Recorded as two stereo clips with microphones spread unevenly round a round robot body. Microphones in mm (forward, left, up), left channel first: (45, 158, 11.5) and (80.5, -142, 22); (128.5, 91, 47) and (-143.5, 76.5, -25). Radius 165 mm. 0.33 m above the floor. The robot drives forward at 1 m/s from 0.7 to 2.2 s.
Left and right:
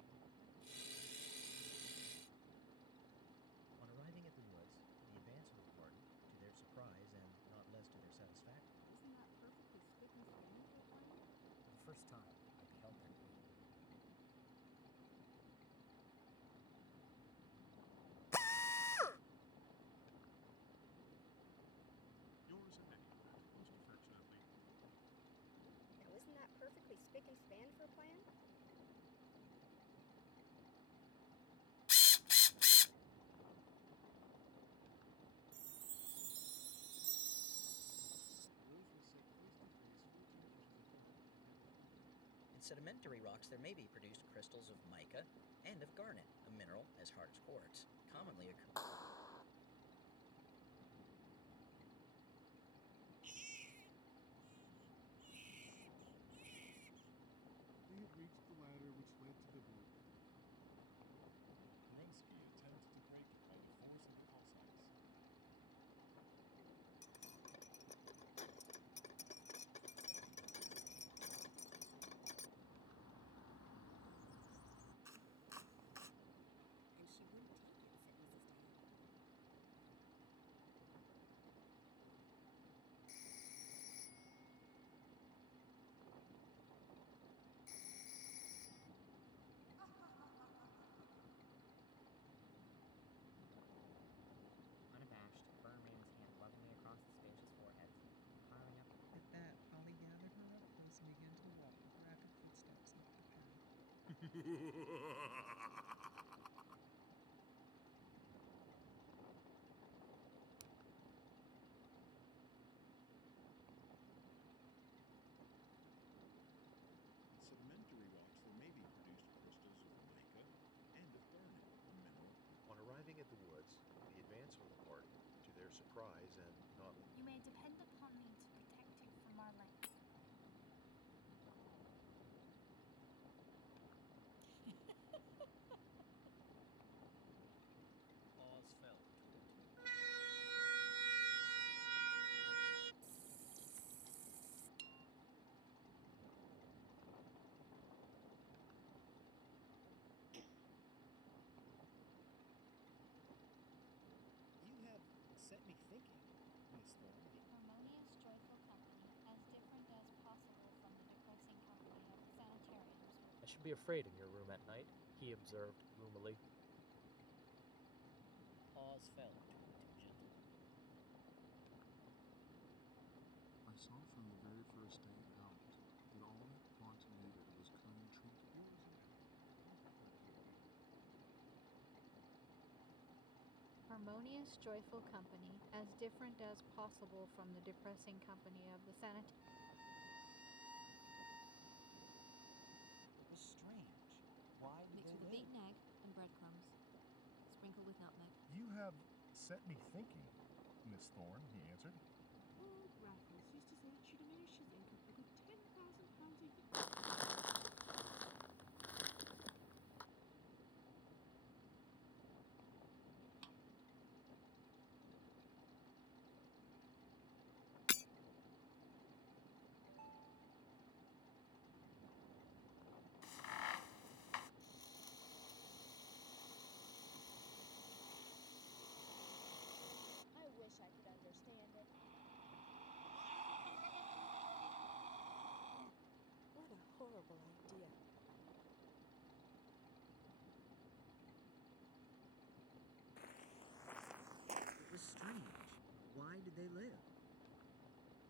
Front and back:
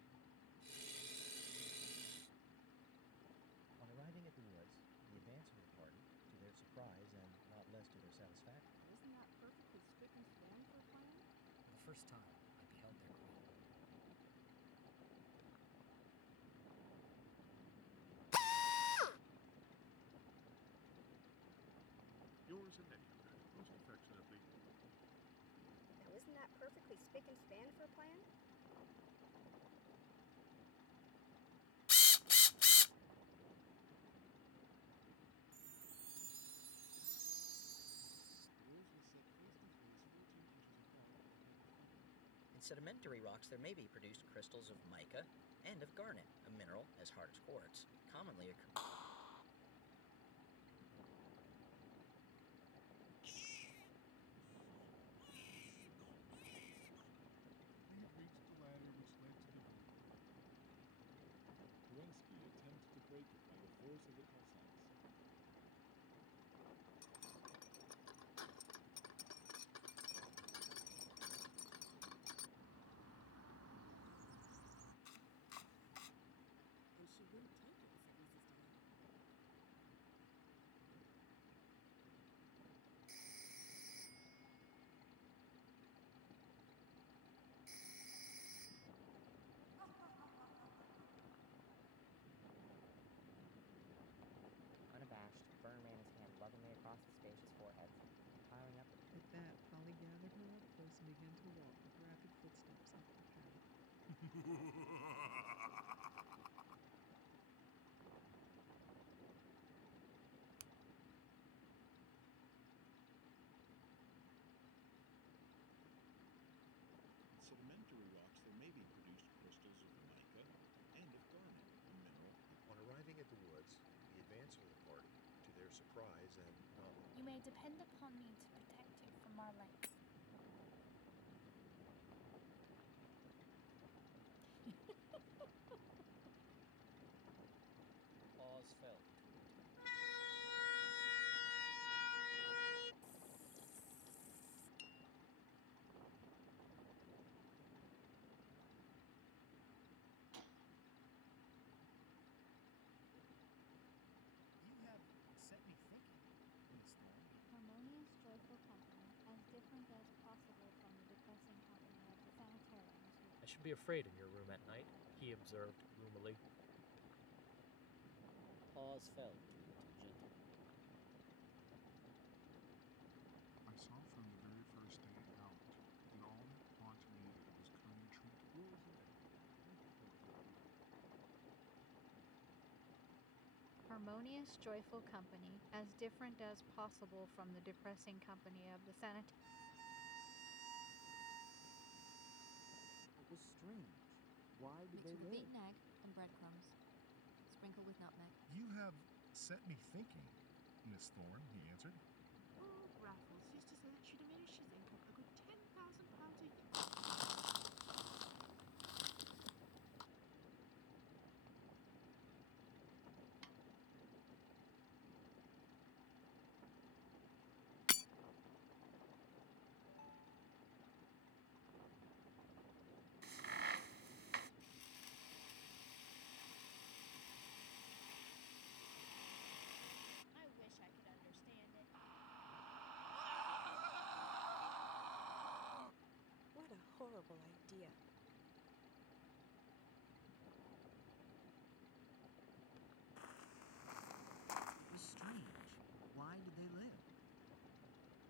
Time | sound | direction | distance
3.8 | a man speaking | 120° right | ?
8.7 | a woman speaking | 155° left | ?
11.7 | a man speaking | 175° left | ?
18.3 | a drill | 20° left | ?
22.5 | a man speaking | 90° left | ?
26.0 | a woman speaking | 65° left | ?
31.9 | a drill | 50° left | ?
35.5 | a chime | 105° right | ?
38.6 | a man speaking | 135° right | ?
42.5 | a man speaking | 55° left | ?
48.8 | a clap | 15° left | ?
53.2 | a baby crying | 20° right | ?
57.9 | a man speaking | 5° right | ?
61.9 | a man speaking | 110° right | ?
67.0 | cutlery clinking | 30° left | ?
72.6 | a bird | 150° left | ?
75.0 | chopping | 5° right | ?
77.0 | a woman speaking | 50° right | ?
83.1 | a phone ringing | 130° left | ?
89.8 | laughter | 135° right | ?
94.9 | a man speaking | 125° left | ?
99.1 | a woman speaking | 115° right | ?
104.1 | laughter | 10° left | ?
110.6 | a finger snap | 160° right | ?
117.3 | a man speaking | 155° left | ?
122.7 | a man speaking | 5° left | ?
127.1 | a woman speaking | 80° left | ?
129.8 | breaking glass | 60° left | ?
134.4 | a giggle | 85° right | ?
138.2 | a man speaking | 125° left | ?
139.8 | a siren | 40° right | ?
143.0 | a running tap | 70° right | ?
144.8 | a bell | 65° right | ?
150.3 | a gunshot | 155° right | ?
154.6 | a man speaking | 15° right | ?
157.5 | a woman speaking | 80° right | ?
163.4 | a man speaking | 20° right | ?
168.6 | a man speaking | 110° left | ?
173.7 | a man speaking | 25° left | ?
178.5 | a man speaking | 115° right | ?
183.9 | a woman speaking | 140° right | ?
189.4 | a violin | 170° right | ?
193.2 | a man speaking | 95° right | ?
194.9 | a woman speaking | 135° right | ?
198.5 | a man speaking | 170° right | ?
202.6 | a woman speaking | 170° left | ?
206.7 | crumpling | 10° left | ?
213.4 | a snare drum | 130° right | ?
217.9 | breaking glass | 45° left | ?
219.9 | a ringtone | 50° right | ?
223.2 | a crack | 130° left | ?
224.6 | sawing | 20° left | ?
230.3 | a woman speaking | 20° left | ?
231.9 | a scream | 155° right | ?
236.6 | a woman speaking | 135° left | ?
243.2 | footsteps | 40° left | ?
244.8 | a man speaking | 30° right | ?